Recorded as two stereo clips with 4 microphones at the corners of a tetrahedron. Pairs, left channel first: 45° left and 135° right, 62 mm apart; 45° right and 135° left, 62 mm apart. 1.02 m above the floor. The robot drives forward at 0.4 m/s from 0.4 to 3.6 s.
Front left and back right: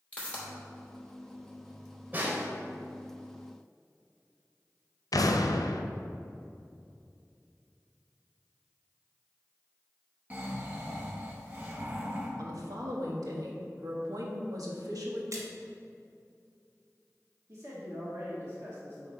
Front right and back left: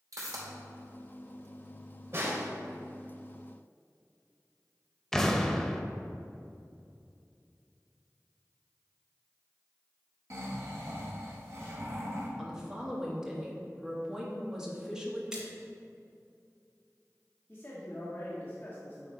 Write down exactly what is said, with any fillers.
On the following day, her appointment was officially. He said you'd already discussed this a little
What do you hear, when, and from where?
0.1 s a pop: 115° left, 2.5 m
2.1 s a snare drum: 175° left, 1.2 m
5.1 s an explosion: 40° left, 0.5 m
10.3 s snoring: 160° left, 1.7 m
12.4 s a woman speaking: 145° right, 1.4 m
15.3 s a splash: 145° right, 1.6 m
17.5 s a man speaking: 100° right, 1.2 m